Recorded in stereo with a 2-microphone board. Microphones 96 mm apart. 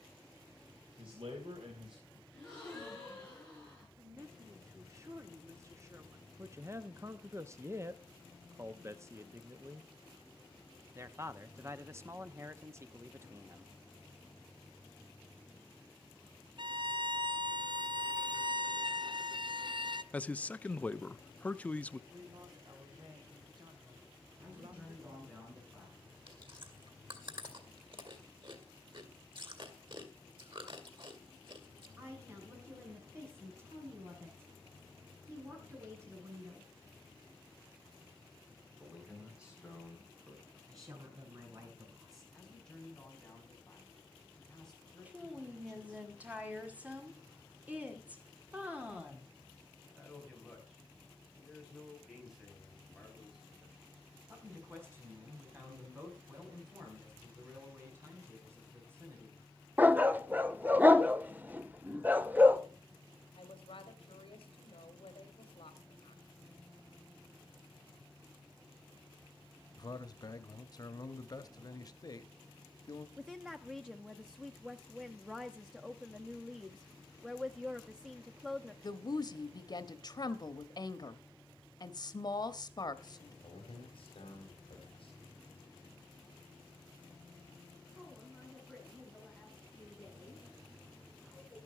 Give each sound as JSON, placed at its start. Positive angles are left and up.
{"t": 1.0, "sound": "a man speaking", "side_deg": -60, "distance_m": 3.0}
{"t": 2.3, "sound": "a gasp", "side_deg": 5, "distance_m": 8.5}
{"t": 4.0, "sound": "a woman speaking", "side_deg": -30, "distance_m": 1.6}
{"t": 6.4, "sound": "a man speaking", "side_deg": -30, "distance_m": 0.7}
{"t": 10.9, "sound": "a man speaking", "side_deg": -30, "distance_m": 0.7}
{"t": 16.6, "sound": "a violin", "side_deg": -55, "distance_m": 0.6}
{"t": 20.1, "sound": "a man speaking", "side_deg": 15, "distance_m": 0.5}
{"t": 22.1, "sound": "a man speaking", "side_deg": -50, "distance_m": 3.5}
{"t": 24.4, "sound": "a man speaking", "side_deg": -15, "distance_m": 6.5}
{"t": 26.3, "sound": "chewing", "side_deg": -60, "distance_m": 2.0}
{"t": 32.0, "sound": "a woman speaking", "side_deg": -25, "distance_m": 7.5}
{"t": 38.8, "sound": "a man speaking", "side_deg": -10, "distance_m": 7.0}
{"t": 40.7, "sound": "a woman speaking", "side_deg": -40, "distance_m": 6.0}
{"t": 42.3, "sound": "a man speaking", "side_deg": 5, "distance_m": 6.0}
{"t": 45.0, "sound": "a woman speaking", "side_deg": -15, "distance_m": 2.5}
{"t": 49.8, "sound": "a man speaking", "side_deg": -5, "distance_m": 5.5}
{"t": 54.3, "sound": "a man speaking", "side_deg": -25, "distance_m": 5.5}
{"t": 59.8, "sound": "a dog barking", "side_deg": -20, "distance_m": 0.7}
{"t": 63.4, "sound": "a woman speaking", "side_deg": 75, "distance_m": 2.5}
{"t": 69.8, "sound": "a man speaking", "side_deg": 40, "distance_m": 1.0}
{"t": 73.2, "sound": "a woman speaking", "side_deg": -5, "distance_m": 0.6}
{"t": 78.8, "sound": "a woman speaking", "side_deg": 45, "distance_m": 1.1}
{"t": 83.4, "sound": "a man speaking", "side_deg": 60, "distance_m": 3.0}
{"t": 87.9, "sound": "a woman speaking", "side_deg": -5, "distance_m": 9.0}